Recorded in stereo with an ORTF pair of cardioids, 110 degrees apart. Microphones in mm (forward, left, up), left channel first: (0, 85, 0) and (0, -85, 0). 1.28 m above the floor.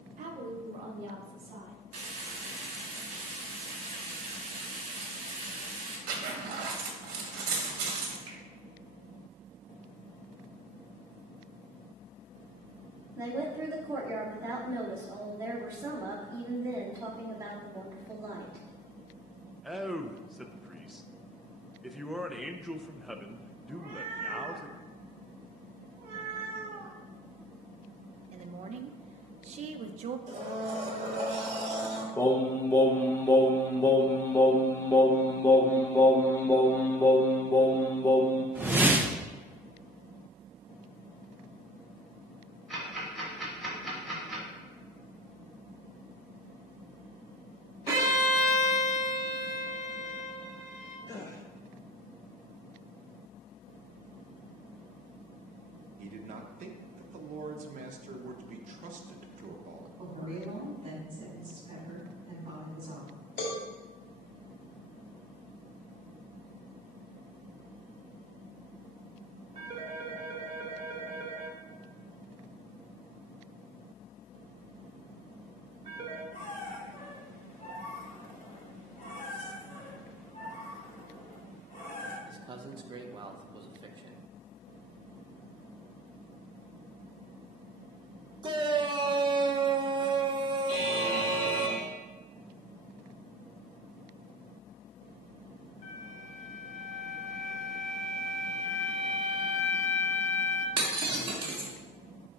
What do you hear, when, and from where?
0.2 s a woman speaking: 45° right, 1.0 m
1.9 s frying: 45° right, 2.5 m
6.1 s a zipper: 60° right, 1.4 m
8.3 s a finger snap: 35° right, 2.5 m
13.2 s a woman speaking: 15° right, 2.5 m
19.6 s a man speaking: straight ahead, 0.6 m
23.7 s a cat meowing: 65° right, 1.5 m
28.3 s a woman speaking: 45° right, 0.7 m
30.3 s a blender: 45° right, 1.4 m
32.2 s singing: 15° left, 0.9 m
38.5 s a whoosh: 10° right, 0.6 m
42.7 s ticking: straight ahead, 3 m
47.9 s a violin: 20° right, 1.5 m
51.1 s a gasp: 20° left, 0.8 m
56.0 s a man speaking: 50° right, 0.9 m
60.0 s a woman speaking: 40° right, 2.5 m
63.4 s a cowbell: 55° left, 1.8 m
69.5 s a phone ringing: 40° right, 1.8 m
76.3 s a squeak: 45° left, 2.5 m
82.3 s a man speaking: 30° right, 0.8 m
88.4 s a shout: 25° right, 0.9 m
90.7 s a buzzer: 40° left, 2.5 m
95.8 s a flute: 45° left, 1.1 m
100.8 s breaking glass: 30° right, 1.5 m